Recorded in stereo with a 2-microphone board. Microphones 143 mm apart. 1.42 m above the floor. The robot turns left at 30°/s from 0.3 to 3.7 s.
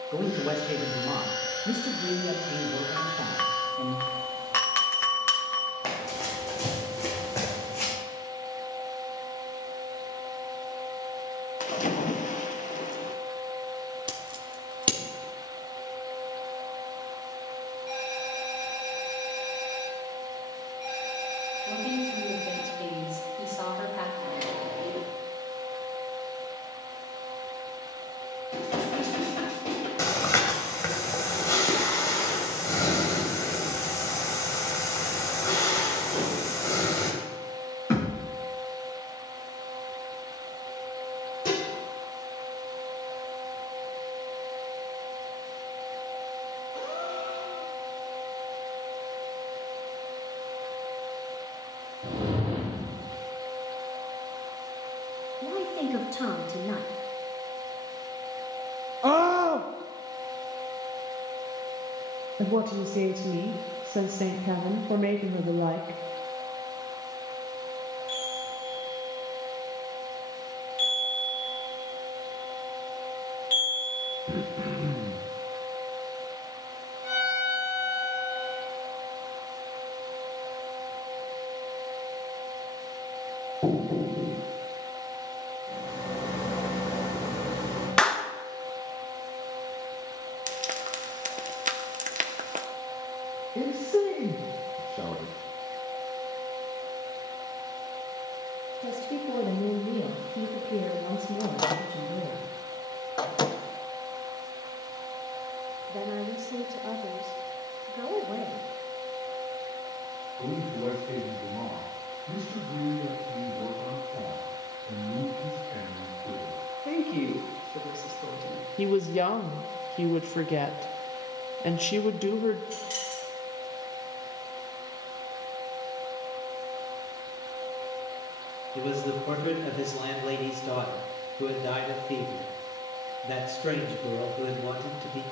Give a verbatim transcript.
Going to West Haven, Vermont, Mister Grady obtained work on a farm and Looking through the faint haze, he saw her path. Why think of Tom tonight? Oh! And what do you say to me, says Saint Kevin, for making her the like? Insane! Shouted. Just before the noon meal, Keith appeared once more at the kitchen door. Then I listened to others. Go away. Going to West Haven, Vermont, Mister Greeley obtained work on a farm and moved his family thither. Thank you, said Missus Thornton. He was young, he would forget, and she would do her... It was the portrait of his landlady's daughter, who had died of fever. That strange girl who had wanted to be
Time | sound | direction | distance
0.1 | a man speaking | 15° left | 2 m
3.0 | a doorbell | centre (ahead or behind) | 1.2 m
5.8 | running footsteps | 25° left (ahead or behind) | 5 m
11.6 | a splash | 65° left (ahead or behind) | 0.8 m
14.1 | scissors | 35° right (ahead or behind) | 1.1 m
17.9 | a ringtone | 5° right (ahead or behind) | 6.5 m
21.7 | a woman speaking | 15° left (ahead or behind) | 3.5 m
24.2 | a microwave | 70° right (ahead or behind) | 2 m
28.5 | dishes clattering | 55° left (ahead or behind) | 4.5 m
30.0 | breathing | 20° left (ahead or behind) | 1.8 m
36.1 | dishes clattering | 45° left (ahead or behind) | 4 m
37.9 | a thud | 20° left (ahead or behind) | 6 m
41.5 | dishes clattering | 80° left | 2.5 m
46.7 | a gasp | 30° left (ahead or behind) | 2.5 m
52.0 | a whoosh | 40° right (ahead or behind) | 3 m
55.4 | a woman speaking | 20° left (ahead or behind) | 2.0 m
59.0 | a scream | 25° right (ahead or behind) | 0.6 m
62.4 | a woman speaking | 75° right (ahead or behind) | 0.7 m
68.1 | a chime | 80° left | 3.5 m
74.3 | throat clearing | 35° right (ahead or behind) | 0.8 m
77.0 | a violin | 15° left (ahead or behind) | 6.5 m
83.6 | knocking | 20° left (ahead or behind) | 5 m
85.7 | a rattle | 20° left (ahead or behind) | 6 m
88.0 | a clap | 5° left (ahead or behind) | 1.0 m
90.5 | frying | 65° right (ahead or behind) | 0.7 m
93.5 | a man speaking | 10° left (ahead or behind) | 1.4 m
98.8 | a woman speaking | 80° left | 1.6 m
101.4 | a microwave | 30° left (ahead or behind) | 0.6 m
105.9 | a woman speaking | 25° right (ahead or behind) | 1.4 m
110.4 | a man speaking | 10° right (ahead or behind) | 5 m
116.8 | a woman speaking | 75° left (ahead or behind) | 1.9 m
118.8 | a woman speaking | 60° left (ahead or behind) | 0.6 m
122.7 | keys jangling | 75° right (ahead or behind) | 2.5 m
128.8 | a man speaking | 55° left (ahead or behind) | 2.0 m